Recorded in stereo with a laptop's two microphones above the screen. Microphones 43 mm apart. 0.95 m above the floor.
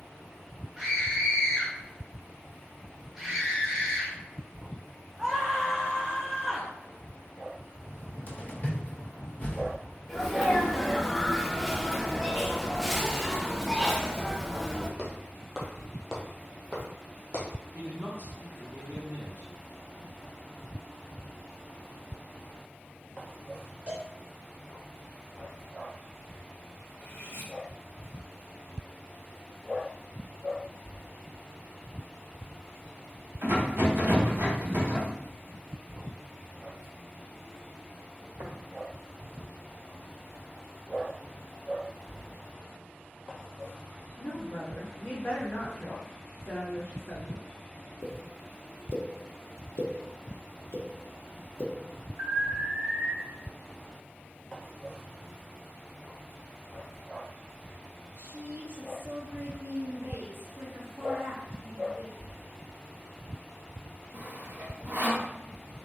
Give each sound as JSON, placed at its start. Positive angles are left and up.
{"t": 0.8, "sound": "a scream", "side_deg": -10, "distance_m": 0.8}
{"t": 7.8, "sound": "a cupboard door", "side_deg": 45, "distance_m": 0.8}
{"t": 10.1, "sound": "a sneeze", "side_deg": 5, "distance_m": 1.3}
{"t": 15.0, "sound": "footsteps", "side_deg": -25, "distance_m": 1.8}
{"t": 17.7, "sound": "a man speaking", "side_deg": -45, "distance_m": 1.2}
{"t": 23.9, "sound": "a cowbell", "side_deg": -30, "distance_m": 2.0}
{"t": 27.0, "sound": "cutlery clinking", "side_deg": 60, "distance_m": 0.6}
{"t": 33.4, "sound": "a rattle", "side_deg": -55, "distance_m": 1.0}
{"t": 38.4, "sound": "tapping", "side_deg": -80, "distance_m": 1.5}
{"t": 44.2, "sound": "a woman speaking", "side_deg": 35, "distance_m": 2.0}
{"t": 48.0, "sound": "a pop", "side_deg": 70, "distance_m": 0.8}
{"t": 52.2, "sound": "an alarm", "side_deg": -65, "distance_m": 1.8}
{"t": 58.2, "sound": "a woman speaking", "side_deg": -65, "distance_m": 1.2}
{"t": 64.1, "sound": "sawing", "side_deg": -45, "distance_m": 0.6}